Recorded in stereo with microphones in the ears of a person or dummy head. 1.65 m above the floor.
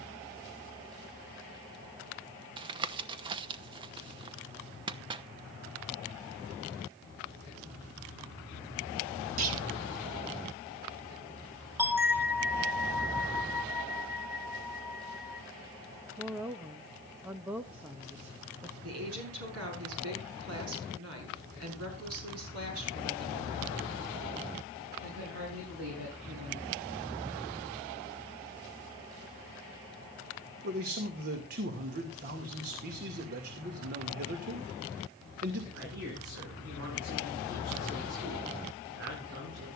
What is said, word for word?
Moreover, on both sides, the agent took out his big clasp knife and recklessly slashed one of them open. I could hardly believe it, even. Were they some of the two hundred thousand species of vegetables known hitherto? And did I hear it, sir. He markets them in each state school. I've come to the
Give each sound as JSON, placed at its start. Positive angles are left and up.
{"t": 2.6, "sound": "tapping", "side_deg": -30, "distance_m": 0.8}
{"t": 9.4, "sound": "a clunk", "side_deg": -45, "distance_m": 2.5}
{"t": 11.8, "sound": "a bell", "side_deg": -10, "distance_m": 2.0}
{"t": 16.2, "sound": "a woman speaking", "side_deg": -15, "distance_m": 0.5}
{"t": 18.8, "sound": "a woman speaking", "side_deg": -85, "distance_m": 5.5}
{"t": 25.0, "sound": "a woman speaking", "side_deg": -75, "distance_m": 8.0}
{"t": 30.6, "sound": "a man speaking", "side_deg": -55, "distance_m": 2.0}
{"t": 35.8, "sound": "a man speaking", "side_deg": -65, "distance_m": 7.0}